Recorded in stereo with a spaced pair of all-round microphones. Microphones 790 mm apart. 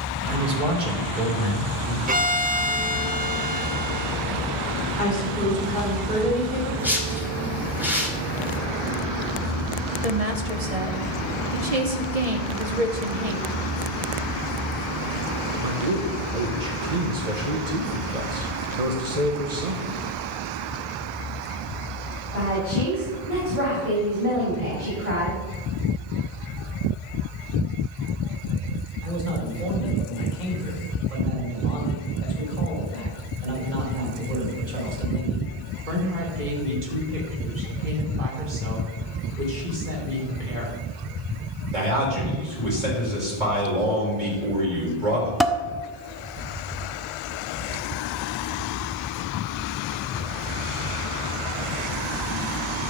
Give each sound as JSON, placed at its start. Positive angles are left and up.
{"t": 0.3, "sound": "a man speaking", "side_deg": -90, "distance_m": 3.5}
{"t": 2.1, "sound": "a violin", "side_deg": -10, "distance_m": 0.8}
{"t": 5.0, "sound": "a woman speaking", "side_deg": -85, "distance_m": 2.5}
{"t": 6.8, "sound": "a whoosh", "side_deg": 0, "distance_m": 1.5}
{"t": 10.0, "sound": "a woman speaking", "side_deg": -50, "distance_m": 1.2}
{"t": 15.6, "sound": "a man speaking", "side_deg": -55, "distance_m": 1.1}
{"t": 22.3, "sound": "a woman speaking", "side_deg": -55, "distance_m": 4.0}
{"t": 29.0, "sound": "a man speaking", "side_deg": -70, "distance_m": 5.0}
{"t": 35.9, "sound": "a woman speaking", "side_deg": -85, "distance_m": 3.5}
{"t": 41.7, "sound": "a man speaking", "side_deg": -75, "distance_m": 4.5}
{"t": 45.4, "sound": "dishes clattering", "side_deg": 0, "distance_m": 0.7}